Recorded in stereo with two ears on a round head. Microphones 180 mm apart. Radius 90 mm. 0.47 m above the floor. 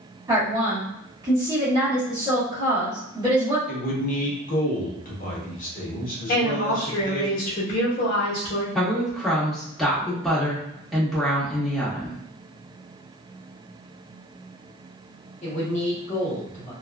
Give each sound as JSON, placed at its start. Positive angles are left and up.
{"t": 0.3, "sound": "a woman speaking", "side_deg": -20, "distance_m": 0.9}
{"t": 3.7, "sound": "a man speaking", "side_deg": 45, "distance_m": 0.9}
{"t": 6.3, "sound": "a woman speaking", "side_deg": 45, "distance_m": 1.0}
{"t": 8.8, "sound": "a woman speaking", "side_deg": 0, "distance_m": 0.7}
{"t": 15.4, "sound": "a man speaking", "side_deg": 35, "distance_m": 1.2}